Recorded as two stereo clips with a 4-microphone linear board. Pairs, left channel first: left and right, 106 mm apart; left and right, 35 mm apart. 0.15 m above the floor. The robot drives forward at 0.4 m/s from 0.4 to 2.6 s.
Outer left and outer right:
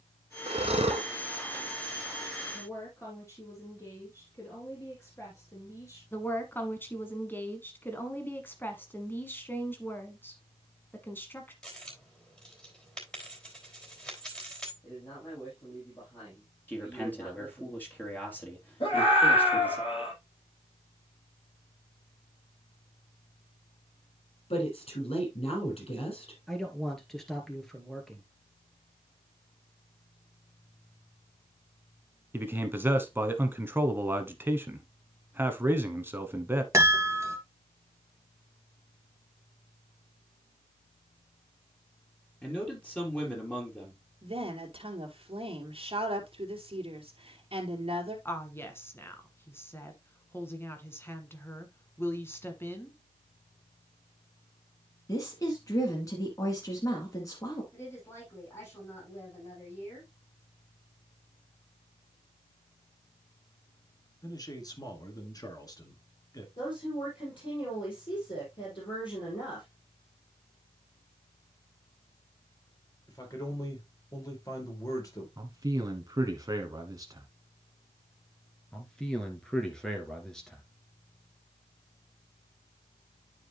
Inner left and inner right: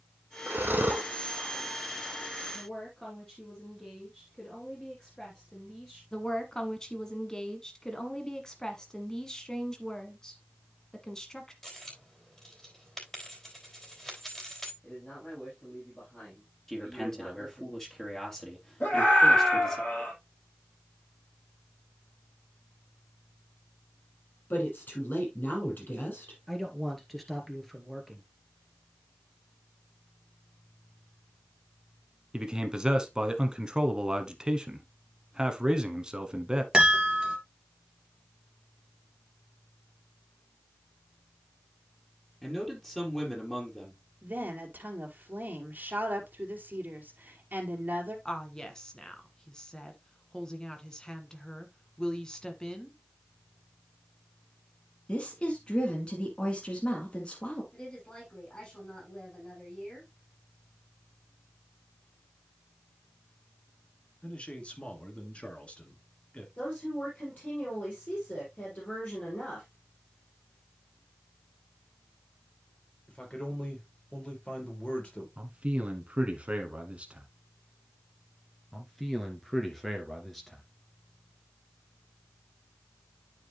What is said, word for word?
The work on which he was engaged could only be expressed in these the work on which he was engaged could only be expressed in these strange words. The construction. It is not my wish to leave you behind. She repented of her foolish curiosity and cursed her desire. But it's too late now, guest. I don't want to stop you from working. He became possessed by uncontrollable agitation, half raising himself in bed. And noted some women among them. Then a tongue of flame shot up through the cedars, and another... Ah, yes, now, he said, holding out his hand to her. Will you step in? This is driven to the oyster's mouth and swallowed. It is likely I shall not live another year. And a shade smaller than Charleston. It... Those who were continually seasick had diversion enough. If I could only, only find the words that... I'm feeling pretty fair by this time. I'm feeling pretty fair by this time.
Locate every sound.
0.5 s breathing: 70° right (ahead or behind), 0.9 m; by 1.1 s 85° right, 0.8 m
2.5 s a woman speaking: 25° left (ahead or behind), 2.5 m
6.1 s a woman speaking: 20° left (ahead or behind), 1.0 m
11.6 s a dropped coin: 5° left (ahead or behind), 3.5 m
14.8 s a man speaking: 35° left (ahead or behind), 6 m
16.7 s a man speaking: 15° left (ahead or behind), 3 m
18.8 s a scream: 55° left (ahead or behind), 5 m
24.5 s a woman speaking: 65° left (ahead or behind), 5.5 m
26.5 s a man speaking: 5° left (ahead or behind), 2 m
32.3 s a man speaking: 20° right (ahead or behind), 1.1 m
36.7 s a chime: 25° right (ahead or behind), 2 m
42.4 s a man speaking: 15° left (ahead or behind), 3 m
44.2 s a woman speaking: 55° right (ahead or behind), 3 m
48.2 s a woman speaking: 25° left (ahead or behind), 1.4 m
55.1 s a woman speaking: 35° left (ahead or behind), 1.8 m
57.7 s a woman speaking: 25° left (ahead or behind), 7.5 m
64.2 s a man speaking: 40° left (ahead or behind), 2 m
66.6 s a woman speaking: 50° left (ahead or behind), 5 m
73.1 s a man speaking: 35° left (ahead or behind), 3.5 m
75.4 s a man speaking: 35° right (ahead or behind), 1.2 m
78.7 s a man speaking: 5° left (ahead or behind), 1.9 m